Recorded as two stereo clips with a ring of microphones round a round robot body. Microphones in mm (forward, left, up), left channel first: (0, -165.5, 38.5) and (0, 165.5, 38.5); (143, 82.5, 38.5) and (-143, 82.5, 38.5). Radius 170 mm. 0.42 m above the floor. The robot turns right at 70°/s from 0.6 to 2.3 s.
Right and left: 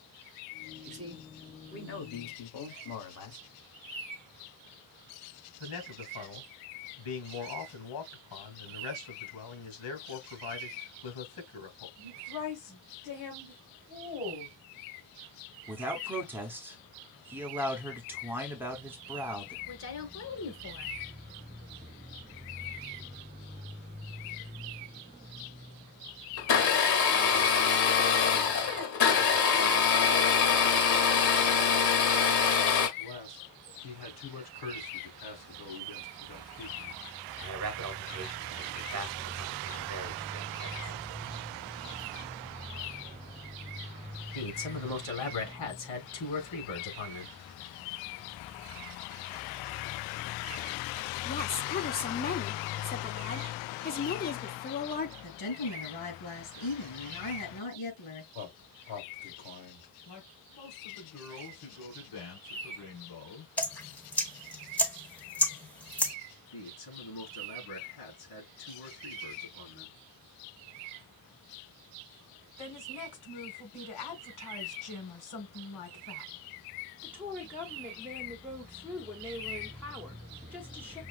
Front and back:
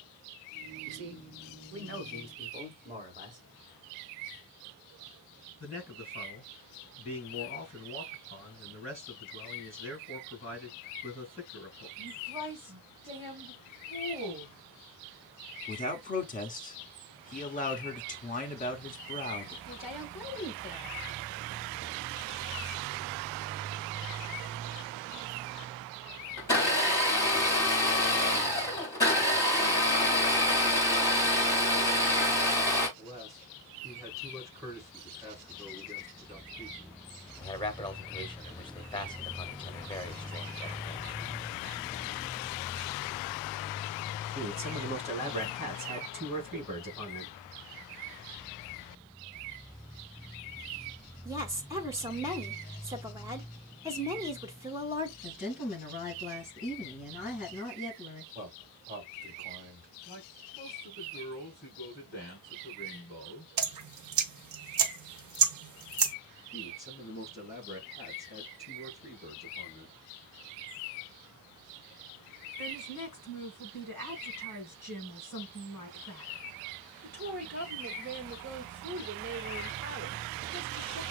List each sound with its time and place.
0.8 s a man speaking: 150° left, 1.8 m; by 3.4 s 110° right, 1.8 m
5.6 s a man speaking: 70° right, 2.5 m
12.0 s a woman speaking: 100° right, 2.5 m
15.7 s a man speaking: 15° left, 1.3 m
19.7 s a woman speaking: 60° right, 2 m
26.4 s a blender: 80° right, 2.5 m
33.0 s a man speaking: 90° right, 3 m
37.4 s a man speaking: 70° left, 1.0 m
44.3 s a man speaking: 90° right, 3.5 m
51.2 s a woman speaking: 110° right, 1.1 m
55.2 s a woman speaking: 70° right, 4 m
58.4 s a man speaking: 100° right, 2.5 m
60.0 s a man speaking: 85° right, 3 m
63.6 s dripping: 175° right, 0.8 m
66.5 s a man speaking: 75° right, 4.5 m
72.6 s a woman speaking: 80° right, 4 m
77.0 s a woman speaking: 175° left, 1.5 m